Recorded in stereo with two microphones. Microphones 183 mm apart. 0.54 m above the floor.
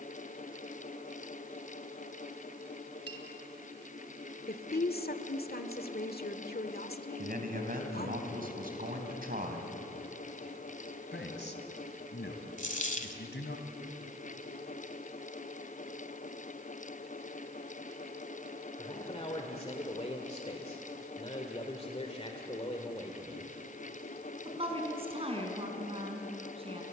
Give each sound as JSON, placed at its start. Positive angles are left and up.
{"t": 3.1, "sound": "a bell", "side_deg": 70, "distance_m": 2.5}
{"t": 4.5, "sound": "a woman speaking", "side_deg": 60, "distance_m": 1.4}
{"t": 7.2, "sound": "a man speaking", "side_deg": -50, "distance_m": 4.0}
{"t": 11.1, "sound": "a man speaking", "side_deg": 75, "distance_m": 3.0}
{"t": 12.6, "sound": "a dropped coin", "side_deg": 45, "distance_m": 1.3}
{"t": 18.8, "sound": "a man speaking", "side_deg": 35, "distance_m": 1.8}
{"t": 24.4, "sound": "a woman speaking", "side_deg": -30, "distance_m": 4.5}